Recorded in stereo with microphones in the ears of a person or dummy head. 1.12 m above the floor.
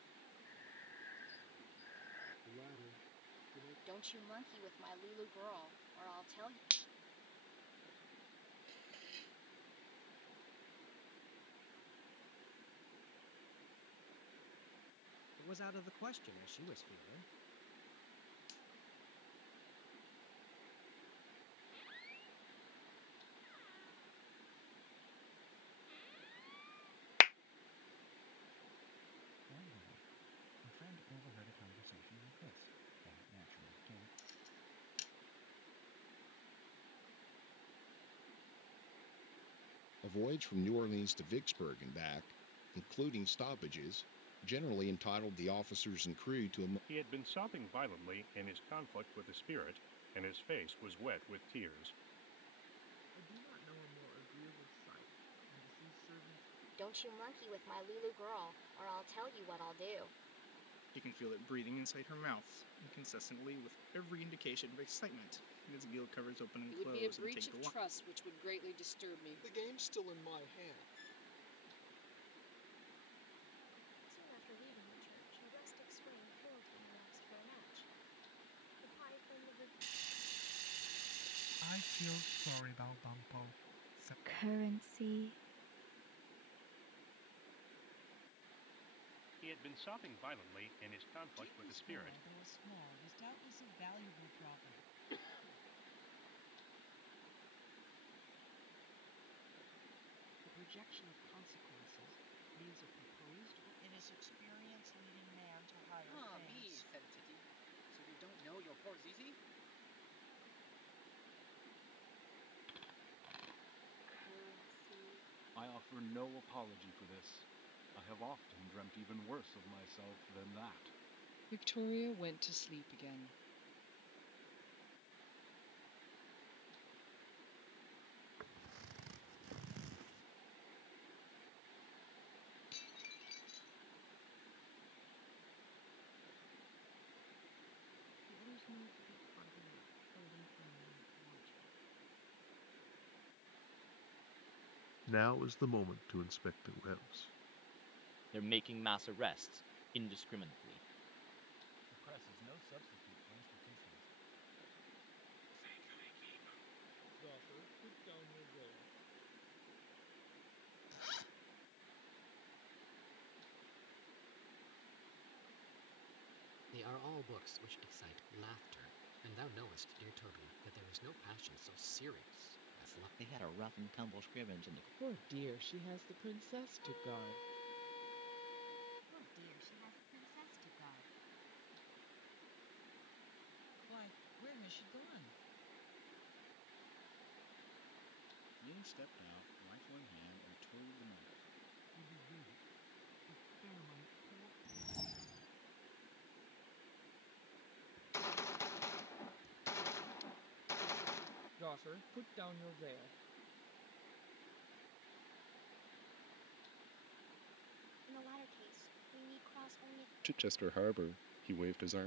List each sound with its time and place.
0.5 s breathing: 15° left (ahead or behind)
2.5 s a man speaking: 20° right (ahead or behind)
3.9 s a woman speaking: 5° right (ahead or behind)
6.7 s a finger snap: 10° right (ahead or behind)
8.6 s dishes clattering: 80° right
15.4 s a man speaking: 70° left (ahead or behind)
18.5 s a finger snap: 65° left (ahead or behind)
21.7 s a squeak: 10° left (ahead or behind)
27.2 s a clap: 45° left (ahead or behind)
29.5 s a man speaking: 15° right (ahead or behind)
34.2 s a camera shutter: 40° left (ahead or behind)
40.0 s a man speaking: 40° left (ahead or behind)
46.9 s a man speaking: 35° right (ahead or behind)
53.1 s a woman speaking: 75° right (ahead or behind)
56.8 s a woman speaking: 10° right (ahead or behind)
61.0 s a man speaking: 65° left (ahead or behind)
66.7 s a woman speaking: 35° left (ahead or behind)
69.4 s a woman speaking: 40° left (ahead or behind)
71.0 s a squeak: 75° left (ahead or behind)
74.1 s a woman speaking: 60° left (ahead or behind)
79.8 s frying: 50° right (ahead or behind)
81.6 s a man speaking: 70° left (ahead or behind)
84.2 s a woman speaking: 45° right (ahead or behind)
89.4 s a man speaking: 5° left (ahead or behind)
91.4 s a woman speaking: 50° left (ahead or behind)
95.1 s a cough: 30° left (ahead or behind)
100.5 s a man speaking: 10° right (ahead or behind)
103.8 s a woman speaking: 40° right (ahead or behind)
106.1 s a man speaking: 5° left (ahead or behind)
112.7 s chewing: 5° right (ahead or behind)
114.1 s a woman speaking: 10° right (ahead or behind)
115.5 s a man speaking: centre (ahead or behind)
121.5 s a woman speaking: 35° left (ahead or behind)
128.4 s footsteps: 65° right (ahead or behind); by 130.2 s 70° right (ahead or behind)
132.7 s dishes clattering: 35° left (ahead or behind)
138.3 s a woman speaking: 35° left (ahead or behind)
145.1 s a man speaking: 85° left
148.3 s a man speaking: centre (ahead or behind)
151.9 s a man speaking: 15° right (ahead or behind)
155.5 s whispering: 55° right (ahead or behind)
157.2 s a woman speaking: 30° left (ahead or behind)
160.9 s a zipper: 75° left (ahead or behind)
166.7 s a man speaking: 75° right (ahead or behind)
173.2 s a man speaking: 45° right (ahead or behind)
175.0 s a woman speaking: 25° right (ahead or behind)
176.8 s a flute: 30° left (ahead or behind)
179.1 s a woman speaking: 60° right (ahead or behind)
183.9 s a woman speaking: 65° left (ahead or behind)
188.6 s a man speaking: 75° left (ahead or behind)
191.9 s a man speaking: 15° left (ahead or behind)
194.7 s a whoosh: 5° left (ahead or behind)
198.0 s a gunshot: 15° left (ahead or behind)
201.6 s a woman speaking: 20° right (ahead or behind)
208.1 s a woman speaking: 40° right (ahead or behind)
210.2 s a man speaking: 45° right (ahead or behind)